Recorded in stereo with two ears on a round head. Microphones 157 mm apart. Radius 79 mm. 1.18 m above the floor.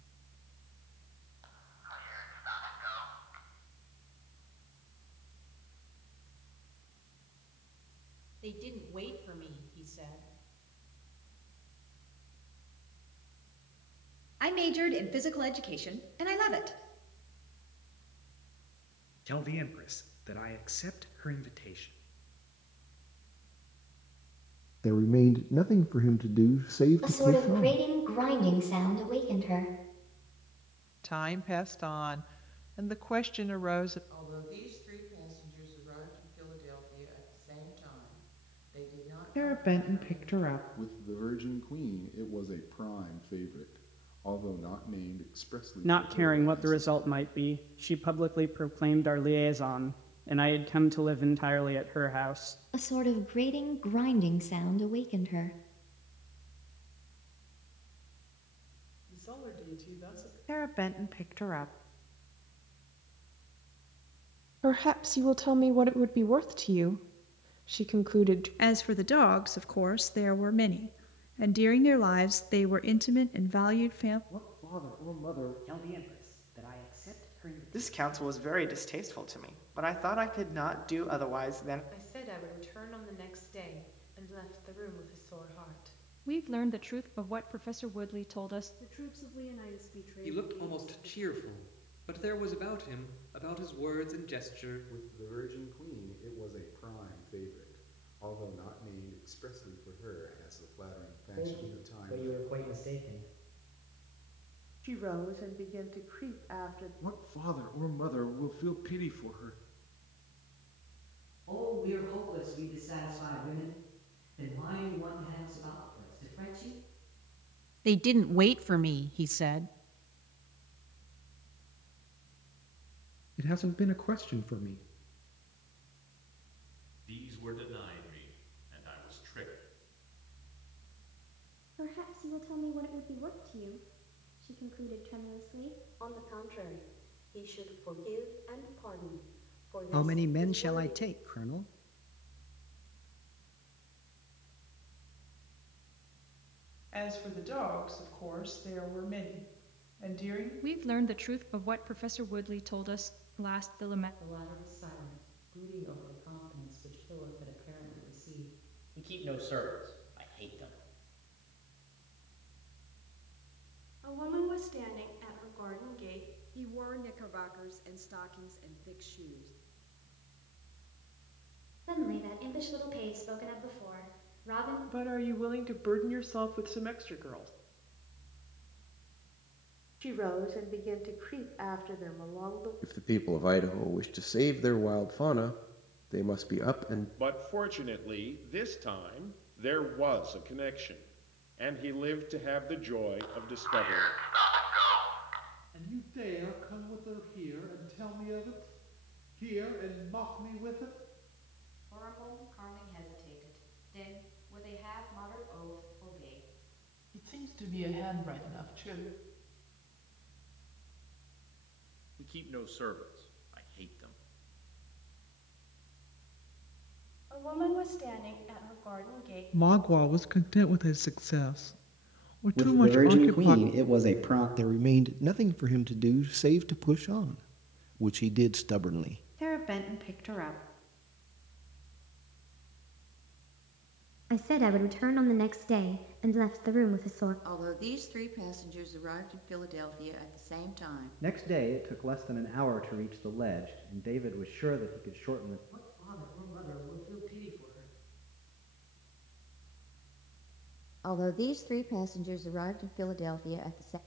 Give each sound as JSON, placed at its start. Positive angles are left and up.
{"t": 1.4, "sound": "a man speaking", "side_deg": -25, "distance_m": 7.0}
{"t": 8.4, "sound": "a woman speaking", "side_deg": -40, "distance_m": 4.0}
{"t": 14.4, "sound": "a woman speaking", "side_deg": -55, "distance_m": 2.5}
{"t": 19.3, "sound": "a man speaking", "side_deg": 65, "distance_m": 1.6}
{"t": 24.8, "sound": "a man speaking", "side_deg": 20, "distance_m": 0.7}
{"t": 27.0, "sound": "a woman speaking", "side_deg": 5, "distance_m": 5.5}
{"t": 31.0, "sound": "a woman speaking", "side_deg": 5, "distance_m": 0.8}
{"t": 34.1, "sound": "a woman speaking", "side_deg": -70, "distance_m": 7.0}
{"t": 39.4, "sound": "a woman speaking", "side_deg": 50, "distance_m": 1.2}
{"t": 40.8, "sound": "a man speaking", "side_deg": 30, "distance_m": 2.0}
{"t": 45.8, "sound": "a man speaking", "side_deg": -20, "distance_m": 0.7}
{"t": 52.7, "sound": "a woman speaking", "side_deg": 40, "distance_m": 1.3}
{"t": 59.1, "sound": "a woman speaking", "side_deg": 25, "distance_m": 4.0}
{"t": 60.5, "sound": "a woman speaking", "side_deg": 15, "distance_m": 0.9}
{"t": 64.6, "sound": "a woman speaking", "side_deg": -25, "distance_m": 0.9}
{"t": 68.6, "sound": "a woman speaking", "side_deg": 60, "distance_m": 0.6}
{"t": 74.3, "sound": "a man speaking", "side_deg": 30, "distance_m": 1.8}
{"t": 75.7, "sound": "a man speaking", "side_deg": -10, "distance_m": 3.0}
{"t": 77.7, "sound": "a man speaking", "side_deg": 0, "distance_m": 2.5}
{"t": 81.9, "sound": "a woman speaking", "side_deg": 5, "distance_m": 5.0}
{"t": 86.3, "sound": "a woman speaking", "side_deg": 0, "distance_m": 0.8}
{"t": 88.8, "sound": "a woman speaking", "side_deg": 35, "distance_m": 3.0}
{"t": 90.2, "sound": "a man speaking", "side_deg": 55, "distance_m": 2.5}
{"t": 94.9, "sound": "a man speaking", "side_deg": 20, "distance_m": 4.5}
{"t": 101.4, "sound": "a man speaking", "side_deg": -60, "distance_m": 4.0}
{"t": 104.8, "sound": "a woman speaking", "side_deg": -15, "distance_m": 3.0}
{"t": 107.0, "sound": "a man speaking", "side_deg": 85, "distance_m": 1.5}
{"t": 111.5, "sound": "a man speaking", "side_deg": -85, "distance_m": 8.5}
{"t": 117.8, "sound": "a woman speaking", "side_deg": -50, "distance_m": 0.6}
{"t": 123.4, "sound": "a man speaking", "side_deg": 55, "distance_m": 1.0}
{"t": 127.1, "sound": "a man speaking", "side_deg": -85, "distance_m": 7.5}
{"t": 131.8, "sound": "a woman speaking", "side_deg": -70, "distance_m": 2.5}
{"t": 136.0, "sound": "a woman speaking", "side_deg": 15, "distance_m": 6.0}
{"t": 139.9, "sound": "a man speaking", "side_deg": 65, "distance_m": 0.8}
{"t": 146.9, "sound": "a woman speaking", "side_deg": 5, "distance_m": 7.5}
{"t": 150.6, "sound": "a woman speaking", "side_deg": -60, "distance_m": 1.2}
{"t": 154.2, "sound": "a woman speaking", "side_deg": -50, "distance_m": 4.0}
{"t": 159.0, "sound": "a man speaking", "side_deg": -40, "distance_m": 6.5}
{"t": 164.0, "sound": "a woman speaking", "side_deg": -85, "distance_m": 5.0}
{"t": 166.6, "sound": "a woman speaking", "side_deg": -70, "distance_m": 2.5}
{"t": 171.9, "sound": "a woman speaking", "side_deg": -55, "distance_m": 6.0}
{"t": 174.9, "sound": "a woman speaking", "side_deg": -5, "distance_m": 2.5}
{"t": 180.0, "sound": "a woman speaking", "side_deg": -10, "distance_m": 3.5}
{"t": 182.8, "sound": "a man speaking", "side_deg": 20, "distance_m": 0.9}
{"t": 187.2, "sound": "a man speaking", "side_deg": -40, "distance_m": 1.7}
{"t": 193.2, "sound": "a man speaking", "side_deg": -75, "distance_m": 5.0}
{"t": 195.7, "sound": "a man speaking", "side_deg": -50, "distance_m": 3.5}
{"t": 201.9, "sound": "a woman speaking", "side_deg": 0, "distance_m": 10.0}
{"t": 207.1, "sound": "a woman speaking", "side_deg": -10, "distance_m": 6.0}
{"t": 212.2, "sound": "a man speaking", "side_deg": -75, "distance_m": 2.0}
{"t": 217.3, "sound": "a woman speaking", "side_deg": -5, "distance_m": 7.0}
{"t": 219.5, "sound": "a woman speaking", "side_deg": 65, "distance_m": 0.8}
{"t": 222.6, "sound": "a man speaking", "side_deg": -40, "distance_m": 2.5}
{"t": 224.6, "sound": "a man speaking", "side_deg": -40, "distance_m": 0.6}
{"t": 229.4, "sound": "a woman speaking", "side_deg": 0, "distance_m": 2.5}
{"t": 234.3, "sound": "a woman speaking", "side_deg": -65, "distance_m": 1.1}
{"t": 237.4, "sound": "a woman speaking", "side_deg": -80, "distance_m": 2.5}
{"t": 241.2, "sound": "a man speaking", "side_deg": -50, "distance_m": 1.5}
{"t": 245.7, "sound": "a man speaking", "side_deg": -80, "distance_m": 9.0}
{"t": 251.0, "sound": "a woman speaking", "side_deg": 20, "distance_m": 0.7}